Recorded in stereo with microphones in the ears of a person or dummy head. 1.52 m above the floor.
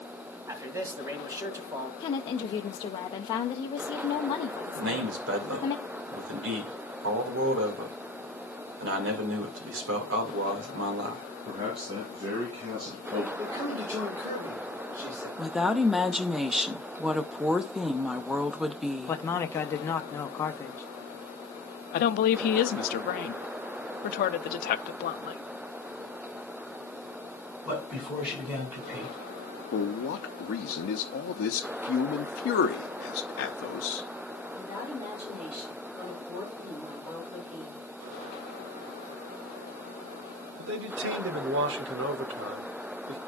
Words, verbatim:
After this, the rain was sure to fall. Kenneth interviewed Mister Webb and found that he received no money for his... His name is Bedlam, with an E, all the world over. And I never knew it to be spelled otherwise in my life. Perhaps that very castle... We're coming to join Kirby, she said. Without imagination, what a poor thing my world would be. But Monica did not know Carthage. I don't believe he is Mister Brain, retorted the detective bluntly. But before she began to paint... For what reason is all this human fury? Asked Athos. Without imagination, what a poor thing my world would be. But they detained him in Washington overtime. If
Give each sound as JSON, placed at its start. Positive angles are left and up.
{"t": 0.5, "sound": "a man speaking", "side_deg": -20, "distance_m": 2.0}
{"t": 2.0, "sound": "a woman speaking", "side_deg": 35, "distance_m": 0.6}
{"t": 4.8, "sound": "a man speaking", "side_deg": -85, "distance_m": 2.0}
{"t": 11.4, "sound": "a man speaking", "side_deg": -25, "distance_m": 3.0}
{"t": 13.4, "sound": "a man speaking", "side_deg": -15, "distance_m": 6.0}
{"t": 15.4, "sound": "a woman speaking", "side_deg": -5, "distance_m": 0.6}
{"t": 19.1, "sound": "a man speaking", "side_deg": 20, "distance_m": 0.7}
{"t": 21.9, "sound": "a woman speaking", "side_deg": 60, "distance_m": 0.5}
{"t": 27.6, "sound": "a man speaking", "side_deg": -5, "distance_m": 6.0}
{"t": 29.7, "sound": "a man speaking", "side_deg": 65, "distance_m": 0.7}
{"t": 34.5, "sound": "a woman speaking", "side_deg": -10, "distance_m": 6.0}
{"t": 40.6, "sound": "a man speaking", "side_deg": -65, "distance_m": 0.7}